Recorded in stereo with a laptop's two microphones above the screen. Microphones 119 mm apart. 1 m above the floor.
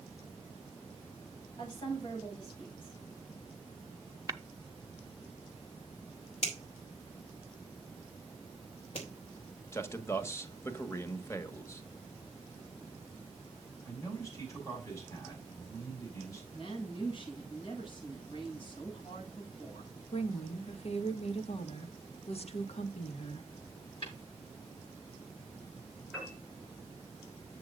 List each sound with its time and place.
1.6 s a woman speaking: 40° left (ahead or behind), 7 m
4.3 s tapping: 30° right (ahead or behind), 0.8 m
6.4 s a finger snap: 70° left (ahead or behind), 3.5 m
9.7 s a man speaking: 25° left (ahead or behind), 1.4 m
13.8 s a man speaking: 25° left (ahead or behind), 5.5 m
16.5 s a woman speaking: 40° left (ahead or behind), 6.5 m
20.1 s a woman speaking: 60° left (ahead or behind), 1.2 m
24.0 s tapping: 45° left (ahead or behind), 6.5 m
26.1 s a piano: centre (ahead or behind), 4 m